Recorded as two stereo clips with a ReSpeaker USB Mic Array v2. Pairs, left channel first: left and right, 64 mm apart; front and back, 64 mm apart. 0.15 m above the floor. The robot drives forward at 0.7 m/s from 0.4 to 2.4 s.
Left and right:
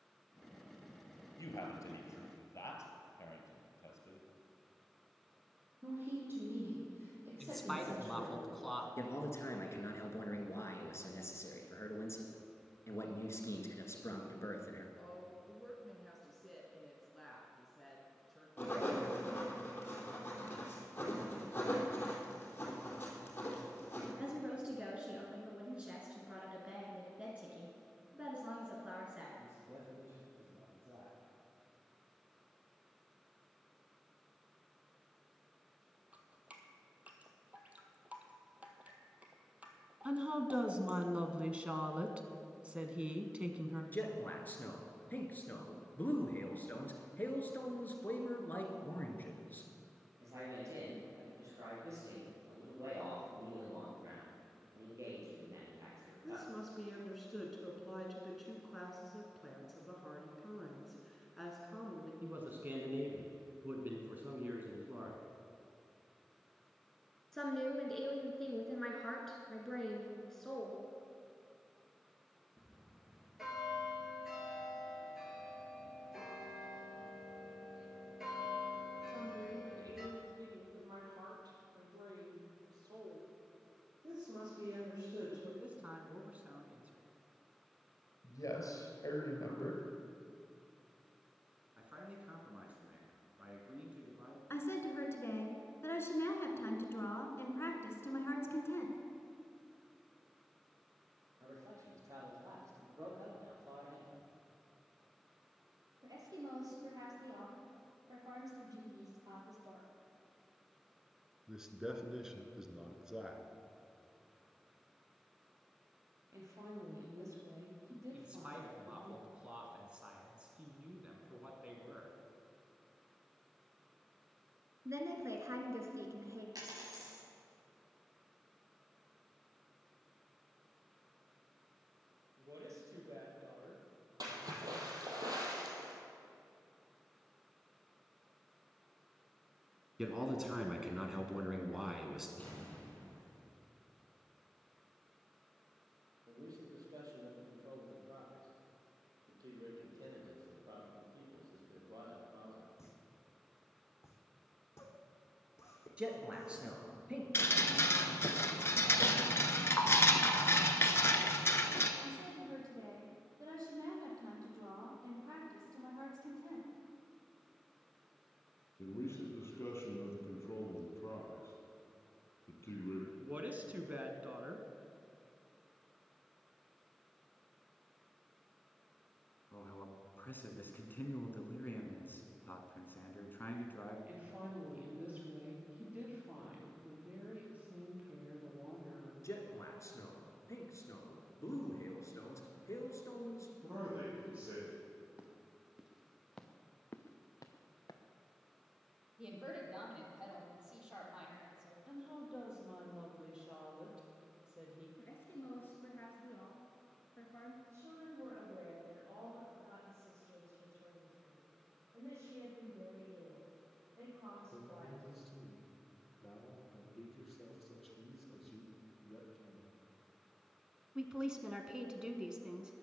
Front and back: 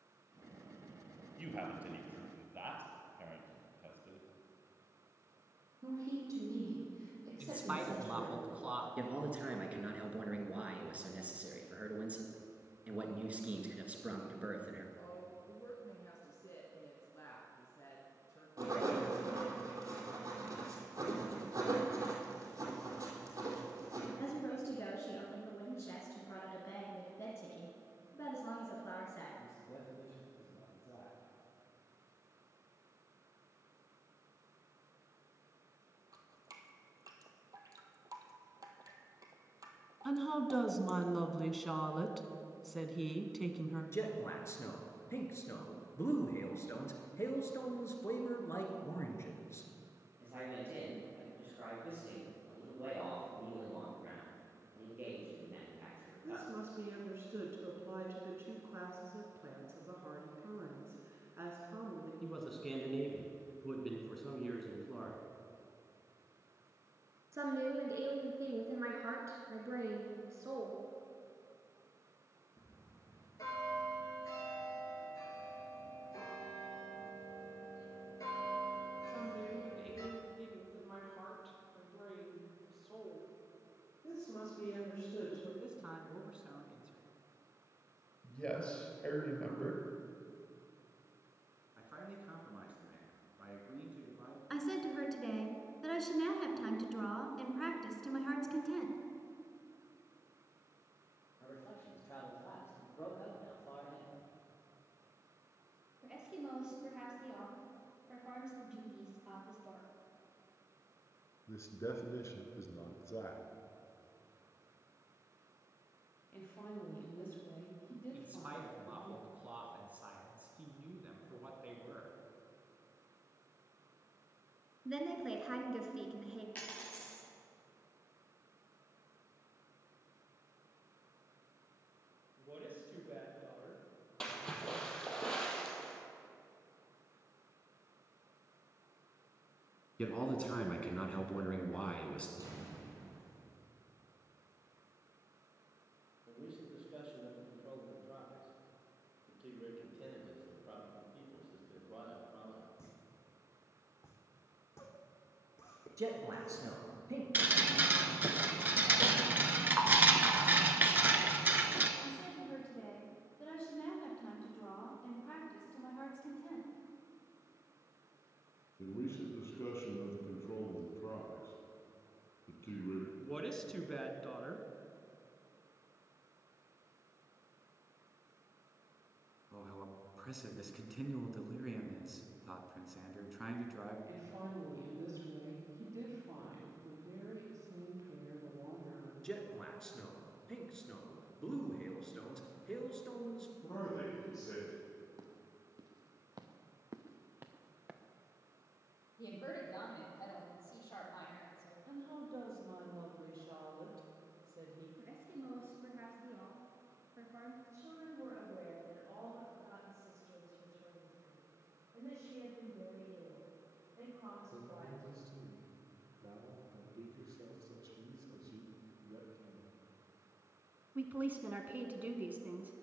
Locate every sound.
1.4 s a man speaking: 110° left, 2.5 m; by 4.2 s 125° left, 2.5 m
5.8 s a woman speaking: 145° right, 5 m
7.4 s a man speaking: 170° left, 1.6 m
9.0 s a man speaking: 120° left, 2 m
15.0 s a woman speaking: straight ahead, 1.5 m
18.6 s writing: 150° left, 3 m
24.2 s a woman speaking: 25° right, 2 m
29.4 s a man speaking: 40° right, 5 m
36.1 s dripping: 160° right, 1.4 m
40.0 s a woman speaking: 85° right, 1.0 m
43.9 s a man speaking: 35° left, 2 m
50.2 s a man speaking: 125° right, 4 m
56.2 s a woman speaking: straight behind, 1.8 m
62.2 s a man speaking: 85° right, 1.5 m
67.3 s a woman speaking: 170° left, 1.6 m
72.6 s a bell: 10° right, 2.5 m
79.1 s a woman speaking: 90° right, 4.5 m
84.0 s a woman speaking: 55° right, 3.5 m
85.6 s a man speaking: 125° right, 1.8 m
88.2 s a man speaking: 70° left, 2.5 m
91.8 s a man speaking: 135° right, 1.9 m
94.5 s a woman speaking: 85° left, 1.8 m
101.4 s a man speaking: 55° right, 5 m
106.0 s a woman speaking: 100° right, 4.5 m
111.5 s a man speaking: 10° right, 1.7 m
116.3 s a woman speaking: 55° right, 4.5 m
118.1 s a man speaking: 145° right, 1.7 m
124.8 s a woman speaking: 105° right, 1.8 m
126.5 s a dropped coin: 65° right, 5.5 m
132.4 s a woman speaking: 120° right, 4 m
134.2 s a splash: 80° right, 2.5 m
140.0 s a man speaking: 20° right, 1.2 m
142.4 s an explosion: 160° left, 5 m
146.3 s a man speaking: 105° right, 4.5 m
152.8 s a pop: 45° left, 3 m
156.0 s a man speaking: 160° right, 3 m
157.3 s dripping: 125° left, 1.2 m
162.0 s a woman speaking: 70° right, 5 m
168.8 s a man speaking: 45° left, 3.5 m
173.2 s a woman speaking: 70° right, 1.3 m
179.5 s a man speaking: 95° left, 1.4 m
184.1 s a woman speaking: 155° right, 4 m
189.2 s a man speaking: 80° left, 2.5 m
193.6 s a man speaking: 35° right, 5 m
195.2 s footsteps: 160° right, 2 m; by 198.0 s 105° left, 1.4 m
199.2 s a woman speaking: 15° right, 4 m
201.9 s a woman speaking: 165° right, 4 m
205.0 s a woman speaking: 140° left, 2.5 m
207.6 s a woman speaking: 135° right, 6.5 m
214.5 s a man speaking: straight behind, 3.5 m
220.9 s a woman speaking: 160° right, 1.2 m